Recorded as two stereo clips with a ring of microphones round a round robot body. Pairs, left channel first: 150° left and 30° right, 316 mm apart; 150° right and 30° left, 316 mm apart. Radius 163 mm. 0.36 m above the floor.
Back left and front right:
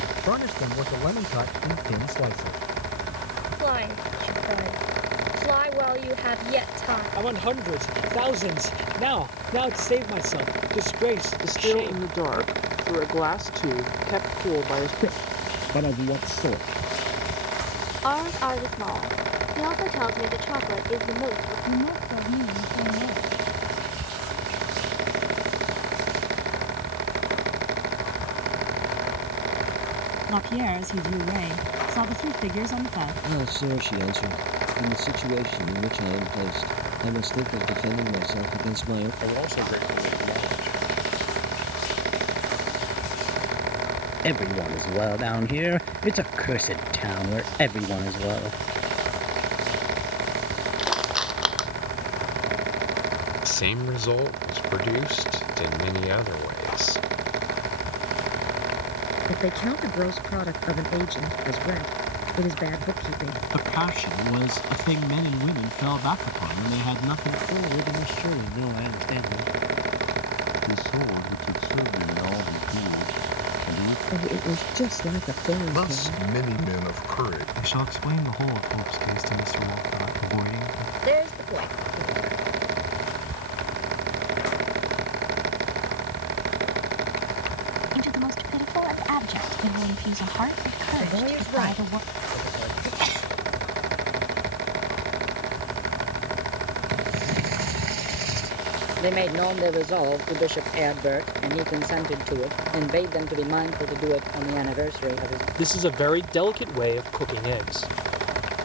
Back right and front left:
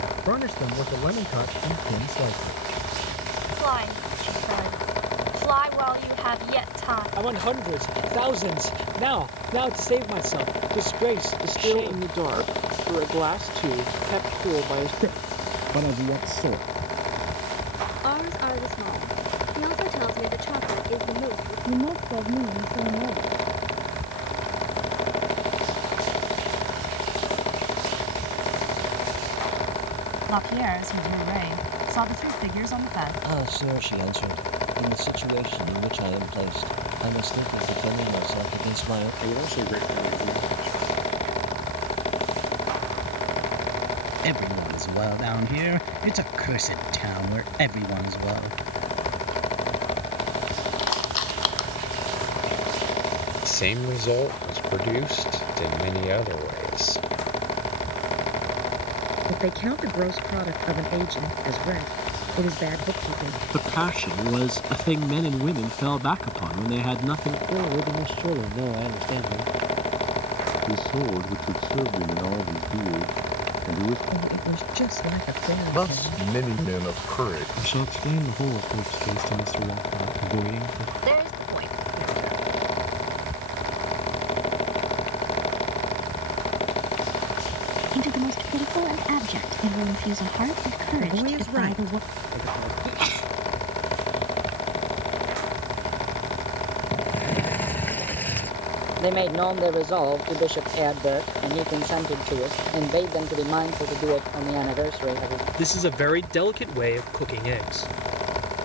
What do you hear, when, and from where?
0.3 s a man speaking: 170° left
3.6 s a woman speaking: 30° left
7.2 s a man speaking: 5° right
11.4 s a woman speaking: 85° left
15.0 s a man speaking: 90° left
18.0 s a woman speaking: 125° right
21.7 s a woman speaking: 110° left
30.3 s a woman speaking: 40° left
33.2 s a man speaking: 30° left
39.2 s a man speaking: 155° left
44.2 s a man speaking: 65° left
50.8 s crushing: 120° right
53.5 s a man speaking: 160° left
59.3 s a woman speaking: 90° left
63.5 s a man speaking: 120° left
67.5 s a man speaking: 105° left
70.7 s a man speaking: 130° left
74.1 s a woman speaking: 130° right
75.7 s a man speaking: 125° left
77.6 s a man speaking: 140° left
81.1 s a woman speaking: 20° left
88.0 s a woman speaking: 35° right
91.0 s a man speaking: 25° right
92.8 s a sneeze: 15° right
96.9 s a sliding door: 65° right
99.0 s a man speaking: 25° right
105.6 s a man speaking: 150° right